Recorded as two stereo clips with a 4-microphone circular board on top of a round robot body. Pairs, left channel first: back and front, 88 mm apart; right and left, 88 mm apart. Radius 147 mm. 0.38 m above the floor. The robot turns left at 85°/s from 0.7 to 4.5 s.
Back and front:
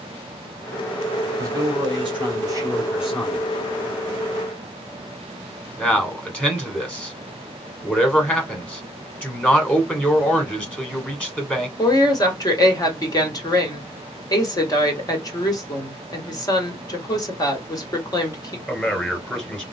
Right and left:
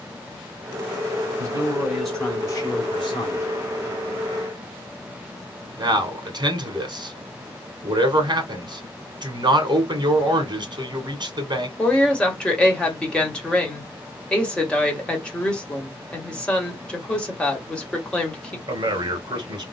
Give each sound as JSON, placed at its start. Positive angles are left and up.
{"t": 1.4, "sound": "a man speaking", "azimuth_deg": 55, "distance_m": 2.5}
{"t": 5.8, "sound": "a man speaking", "azimuth_deg": 110, "distance_m": 2.5}
{"t": 11.8, "sound": "a woman speaking", "azimuth_deg": -165, "distance_m": 1.7}
{"t": 18.7, "sound": "a man speaking", "azimuth_deg": 105, "distance_m": 2.5}